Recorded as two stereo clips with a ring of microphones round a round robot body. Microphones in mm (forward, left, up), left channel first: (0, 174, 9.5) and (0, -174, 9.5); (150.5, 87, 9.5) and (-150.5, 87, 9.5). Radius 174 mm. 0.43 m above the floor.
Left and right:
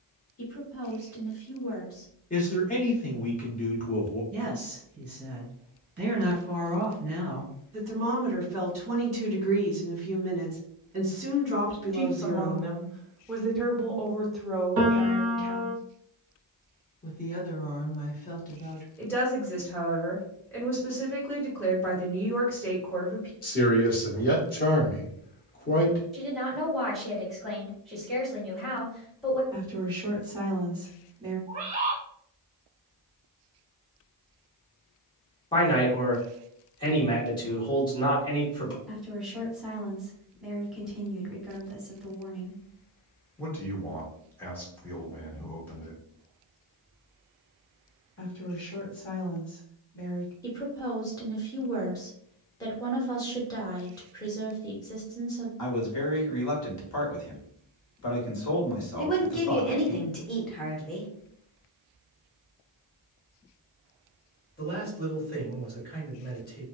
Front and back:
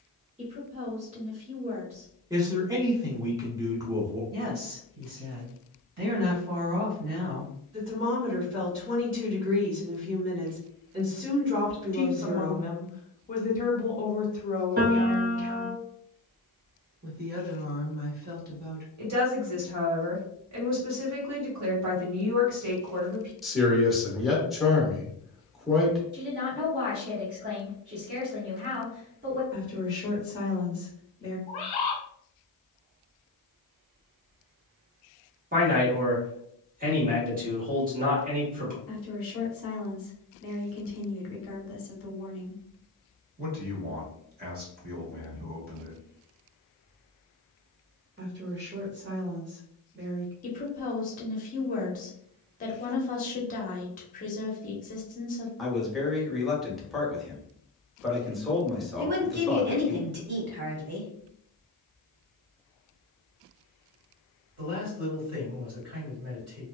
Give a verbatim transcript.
he proposed in a few words. Is there anything we can do to avoid? Yes, he said. They are not far off now. The thermometer fell twenty-two degrees in a few minutes and soon dropped below Chief zero. Among them was the terrible overthrow of the Iron Town. With the other arm, I felt about... It does exist, however, and was specifically declared by the New York State Court of Appeals. Serious and yet charming, quite... She did not know why she had exclaimed. She scarcely knew how, but when... After a short silence, Mary... Finite or any magnitude holds not any... After a short silence, Mary continued regardless of the warning. What do you want? Asked the old man who opened it. After a short silence, Mary... He proposed in a few words that one of us should die to preserve the existence of... I was very reluctant to part with him, but I consoled myself with the thought that he... They wouldn't give you anything to eat, hardly. The last little thing was a kind of meditation.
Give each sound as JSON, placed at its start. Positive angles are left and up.
{"t": 0.4, "sound": "a woman speaking", "azimuth_deg": 120, "distance_m": 1.1}
{"t": 2.3, "sound": "a man speaking", "azimuth_deg": 120, "distance_m": 0.8}
{"t": 4.3, "sound": "a woman speaking", "azimuth_deg": -140, "distance_m": 1.7}
{"t": 7.7, "sound": "a woman speaking", "azimuth_deg": -155, "distance_m": 1.8}
{"t": 11.9, "sound": "a woman speaking", "azimuth_deg": 0, "distance_m": 0.7}
{"t": 14.8, "sound": "a piano", "azimuth_deg": -125, "distance_m": 1.0}
{"t": 17.0, "sound": "a woman speaking", "azimuth_deg": 145, "distance_m": 0.9}
{"t": 19.0, "sound": "a woman speaking", "azimuth_deg": 175, "distance_m": 1.3}
{"t": 23.4, "sound": "a man speaking", "azimuth_deg": 90, "distance_m": 0.9}
{"t": 26.1, "sound": "a woman speaking", "azimuth_deg": 180, "distance_m": 1.4}
{"t": 29.5, "sound": "a woman speaking", "azimuth_deg": -35, "distance_m": 1.0}
{"t": 31.5, "sound": "a bird", "azimuth_deg": -20, "distance_m": 0.7}
{"t": 35.5, "sound": "a man speaking", "azimuth_deg": 155, "distance_m": 1.2}
{"t": 38.9, "sound": "a woman speaking", "azimuth_deg": 0, "distance_m": 1.0}
{"t": 43.4, "sound": "a man speaking", "azimuth_deg": 170, "distance_m": 1.0}
{"t": 48.2, "sound": "a woman speaking", "azimuth_deg": 140, "distance_m": 1.3}
{"t": 50.4, "sound": "a woman speaking", "azimuth_deg": 25, "distance_m": 0.8}
{"t": 55.6, "sound": "a man speaking", "azimuth_deg": 90, "distance_m": 1.1}
{"t": 59.0, "sound": "a woman speaking", "azimuth_deg": 175, "distance_m": 0.9}
{"t": 64.6, "sound": "a man speaking", "azimuth_deg": 165, "distance_m": 1.8}